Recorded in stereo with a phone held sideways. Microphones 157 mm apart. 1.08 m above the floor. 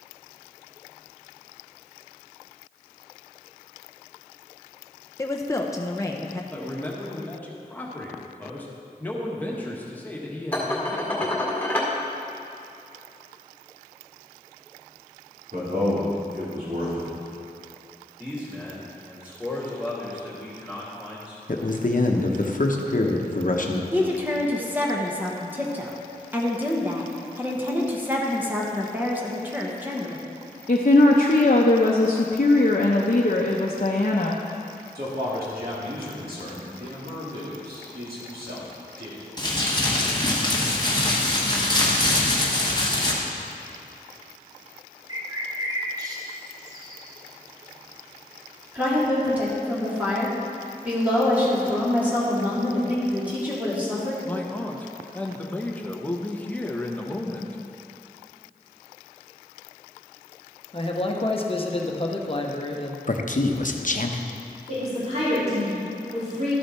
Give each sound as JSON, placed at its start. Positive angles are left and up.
{"t": 5.2, "sound": "a woman speaking", "side_deg": 20, "distance_m": 0.6}
{"t": 6.5, "sound": "a man speaking", "side_deg": 10, "distance_m": 1.5}
{"t": 10.5, "sound": "dishes clattering", "side_deg": 10, "distance_m": 1.8}
{"t": 15.5, "sound": "a man speaking", "side_deg": -65, "distance_m": 3.5}
{"t": 18.2, "sound": "a man speaking", "side_deg": -5, "distance_m": 2.5}
{"t": 21.5, "sound": "a man speaking", "side_deg": 60, "distance_m": 0.9}
{"t": 23.9, "sound": "a woman speaking", "side_deg": -10, "distance_m": 1.0}
{"t": 30.7, "sound": "a woman speaking", "side_deg": 55, "distance_m": 0.7}
{"t": 35.0, "sound": "a man speaking", "side_deg": -70, "distance_m": 2.5}
{"t": 39.4, "sound": "crumpling", "side_deg": 25, "distance_m": 1.3}
{"t": 45.1, "sound": "a bird", "side_deg": -25, "distance_m": 1.3}
{"t": 48.7, "sound": "a woman speaking", "side_deg": -10, "distance_m": 2.0}
{"t": 54.2, "sound": "a man speaking", "side_deg": 10, "distance_m": 0.9}
{"t": 60.7, "sound": "a man speaking", "side_deg": 35, "distance_m": 0.9}
{"t": 63.1, "sound": "a man speaking", "side_deg": 55, "distance_m": 0.8}
{"t": 64.7, "sound": "a woman speaking", "side_deg": -60, "distance_m": 4.0}